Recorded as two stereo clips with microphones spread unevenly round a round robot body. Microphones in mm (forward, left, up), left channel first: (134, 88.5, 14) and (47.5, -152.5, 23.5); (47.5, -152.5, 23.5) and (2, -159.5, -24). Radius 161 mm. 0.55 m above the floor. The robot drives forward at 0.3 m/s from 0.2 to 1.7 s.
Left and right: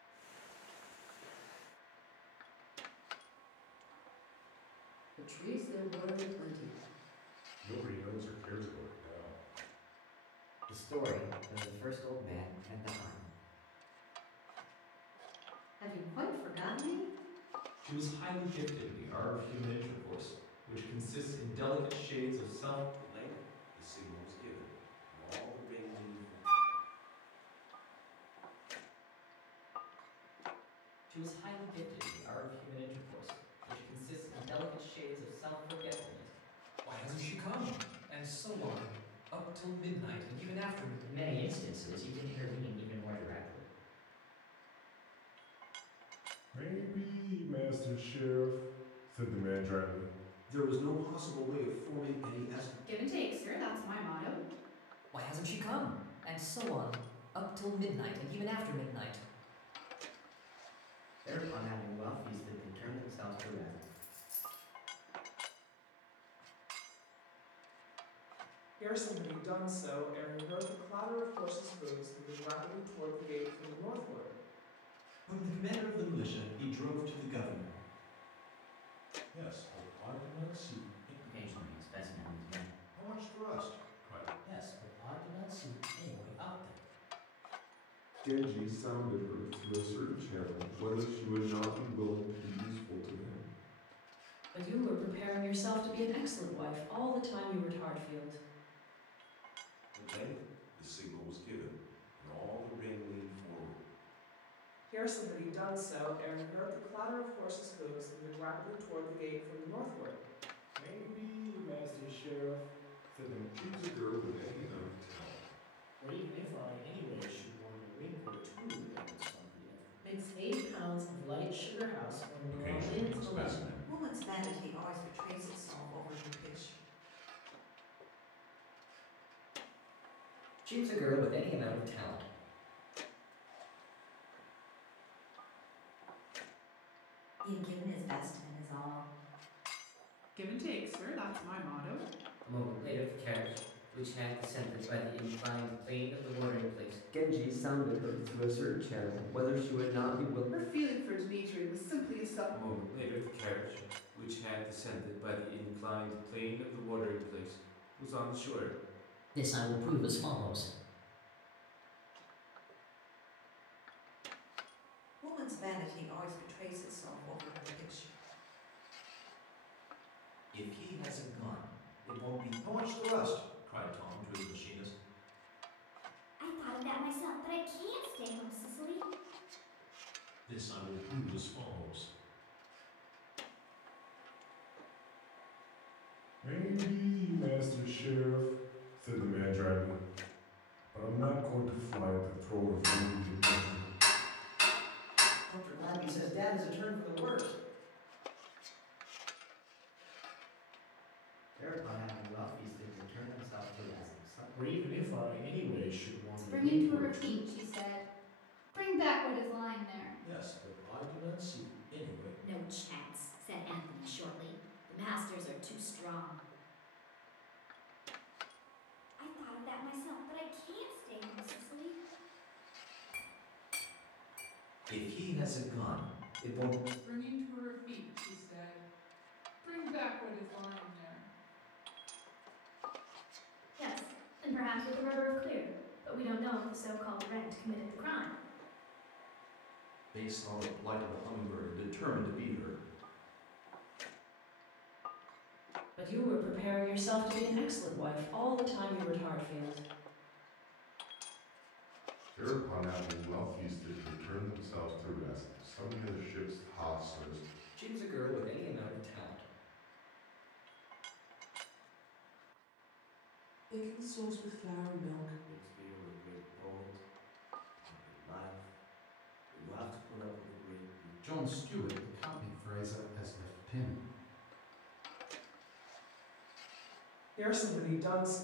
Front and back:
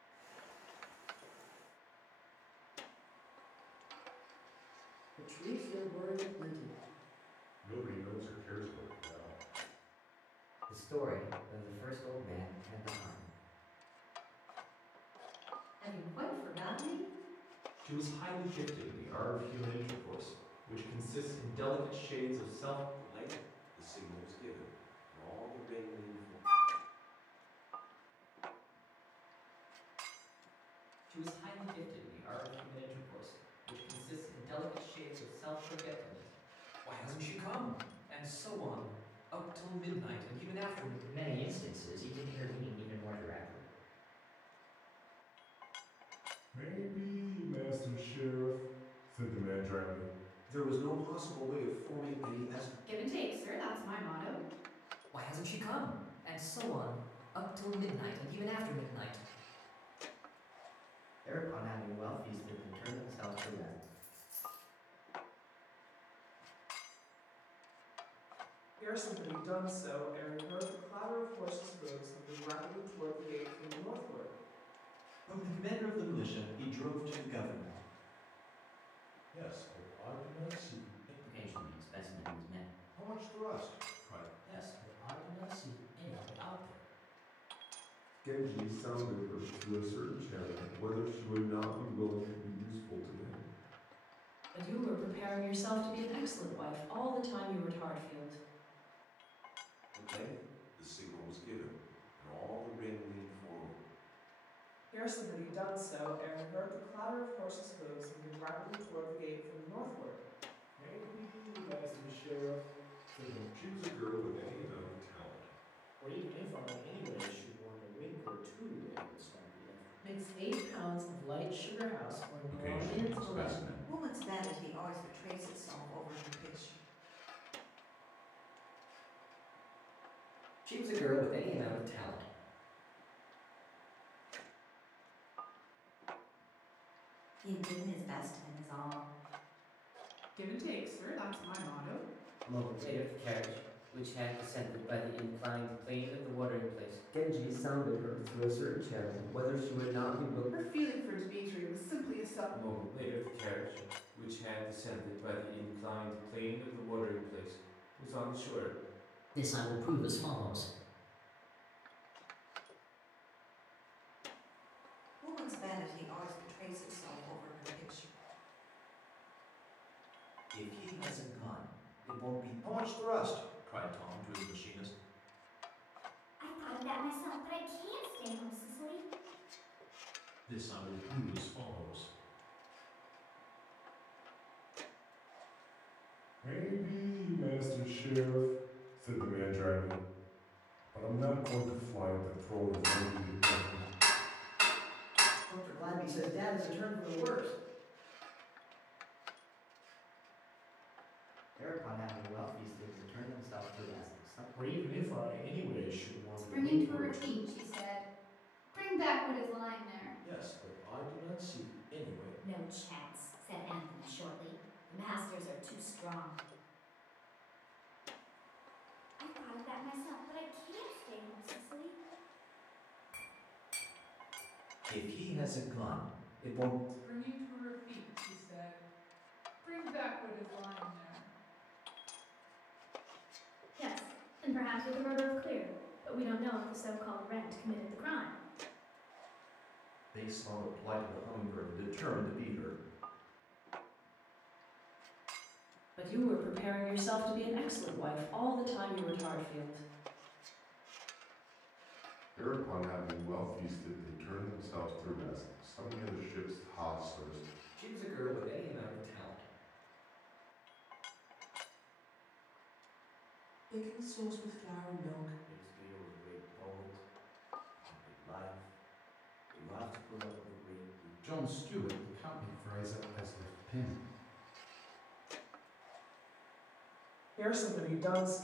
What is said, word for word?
Patrice Lemberg Clinton. Nobody knows or cares about it now. The story of the first old man and the arm. Have you quite forgotten me? She was highly gifted in the art of human intercourse, which consists in delicate shades of self. Later, the signal was given, and all the rings in the She was highly gifted in the art of human intercourse, which consists in delicate shades of self-forgetfulness. Why hasn't she come? And so on, up till midnight, and even after. In many instances, you can hear meaning even more directly. Maybe, Master Sheriff, said the man dryly. There was no possible way of forming any essence. Give and take, sir, that's my motto. Why hasn't she come? And so on, up till midnight, and even after midnight. Thereupon, having well feasted, they turned themselves to rest. Ere somebody done so, Aaron heard the clatter of horses' hoofs moving rapidly toward the gate from the northward. From the commander of the militia, he drove to the governor. Yes, but I did not see. Implication means specimen was met. How much thrust? Cried. Yes, but I did not see anyone out there. Genji sounded her to a certain challenge whether she would not be willing to be useful to him. But you were preparing yourself to be an excellent wife all the time you were at Hartfield. At length, the signal was given, and all the ring leaned forward. Ere somebody done so, Aaron heard the clatter of horses' hoofs moving rapidly toward the gate from the northward. Maybe, Master Sheriff, said him, choose a girl with any amount of talent. Or even if I anyway should want a ring or two rings from the Makes eight pounds of light sugar house or the Orleans collection. Woman's vanity always betrays itself over the pitch. Choose a girl with any amount of talent. He'd given his best and his all. Give and take, sir, that's my motto. A moment later, the carriage, which had descended by the inclined plane of the watering place. Genji sounded her to a certain channel, whether she would not be willing. Her feeling for Dimitri was simply a self. A moment later, the carriage, which had descended by the inclined plane of the watering place, was on the shore. This I will prove as follows. Woman's vanity always betrays itself over her picture. If he hasn't gone, it won't be. How much thrust? Cried Tom to his machinist. I thought of that myself, but I can't stay home, Cicely. This I will prove as follows. Maybe, Master Sheriff, said the man dryly, but I'm not going to fly at the throne of Lady Department. Doctor Gladby says Dad is a turn for the worse. Thereupon, having well feasted, returned themselves to rest. Or even if I anyway should want to bring him to a retreat, she said. Bring back what is lying there. Yes, but I do not see anyway. No chance, said Anthony shortly. The masters are too strong. I thought of that myself, but I can't stay home, Cicely. If he hasn't gone, it won't. Bring him to her feet, she said. Bring back what is lying there. Yes, and perhaps with the rubber of clear, but we don't know if the so-called Rent committed the crime. They saw the plight of the hummingbird and determined to beat her. But you were preparing yourself to be an excellent wife all the time you were at Hartfield. Thereupon, having well feasted, returned themselves to rest. Some of the ship's hostlers. Choose a girl with any amount of talent. Baking sauce with flour and milk. Makes beer with great bold, with life. We have to put up with the great. John Stewart, the company Fraser, has left pin. Here's somebody done.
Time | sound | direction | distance
5.2 | a woman speaking | 15° left | 0.8 m
7.6 | a man speaking | 95° left | 0.8 m
10.7 | a man speaking | 85° left | 0.7 m
15.8 | a woman speaking | 110° left | 1.1 m
17.8 | a man speaking | 115° left | 1.5 m
23.0 | a man speaking | 170° right | 1.4 m
26.4 | a flute | 160° left | 1.7 m
31.1 | a man speaking | straight behind | 1.7 m
36.9 | a man speaking | straight behind | 0.9 m
41.0 | a man speaking | 125° left | 1.2 m
46.5 | a man speaking | 165° left | 1.9 m
50.5 | a man speaking | 175° left | 1.9 m
52.9 | a woman speaking | 165° right | 1.3 m
55.1 | a man speaking | 40° right | 0.6 m
61.2 | a man speaking | 170° left | 0.8 m
63.8 | a dropped coin | 100° left | 0.7 m
68.8 | a woman speaking | 95° left | 0.9 m
75.3 | a man speaking | 170° right | 1.3 m
79.3 | a man speaking | 100° left | 1.7 m
81.2 | a man speaking | 155° left | 1.0 m
83.0 | a man speaking | 140° left | 1.8 m
84.5 | a man speaking | 170° left | 1.9 m
88.2 | a man speaking | 65° left | 0.7 m
94.5 | a woman speaking | 175° left | 0.7 m
100.0 | a man speaking | 175° right | 1.0 m
104.9 | a woman speaking | 75° left | 1.1 m
110.8 | a man speaking | 165° left | 0.8 m
113.5 | a man speaking | 110° left | 1.3 m
116.0 | a man speaking | 120° left | 0.9 m
120.0 | a woman speaking | 170° left | 1.1 m
122.5 | a man speaking | 115° right | 1.0 m
123.9 | a woman speaking | 135° right | 1.3 m
130.7 | a man speaking | 115° right | 0.7 m
137.4 | a woman speaking | 165° right | 1.2 m
140.4 | a woman speaking | 30° right | 0.7 m
142.4 | a man speaking | 145° left | 1.4 m
147.1 | a man speaking | 5° right | 0.6 m
150.5 | a woman speaking | 130° left | 0.7 m
152.5 | a man speaking | 15° left | 0.7 m
159.3 | a man speaking | 55° right | 0.7 m
165.2 | a woman speaking | 175° left | 0.7 m
170.5 | a man speaking | 155° right | 0.7 m
172.6 | a man speaking | 160° right | 0.8 m
176.4 | a woman speaking | 105° left | 1.2 m
180.5 | a man speaking | 130° left | 1.7 m
186.4 | a man speaking | 155° left | 1.3 m
192.8 | ticking | 135° left | 0.8 m
195.5 | a man speaking | 175° right | 1.0 m
201.6 | a man speaking | 155° right | 1.2 m
204.6 | a man speaking | 175° left | 1.9 m
206.4 | a woman speaking | 170° left | 1.9 m
210.2 | a man speaking | 140° right | 1.1 m
212.4 | a woman speaking | 70° left | 0.9 m
219.2 | a woman speaking | 125° left | 0.7 m
223.1 | a clink | 160° left | 1.7 m
224.9 | a man speaking | 115° left | 1.6 m
226.9 | a woman speaking | 90° left | 1.0 m
233.8 | a woman speaking | 145° left | 1.7 m
240.1 | a man speaking | 50° left | 0.7 m
246.0 | a woman speaking | 125° right | 0.6 m
252.4 | a man speaking | 175° right | 1.4 m
257.8 | a man speaking | 100° left | 0.9 m
263.7 | a woman speaking | 165° left | 1.8 m
265.5 | a man speaking | 170° right | 1.1 m
271.2 | a man speaking | 150° left | 1.8 m
277.4 | a woman speaking | 95° left | 1.5 m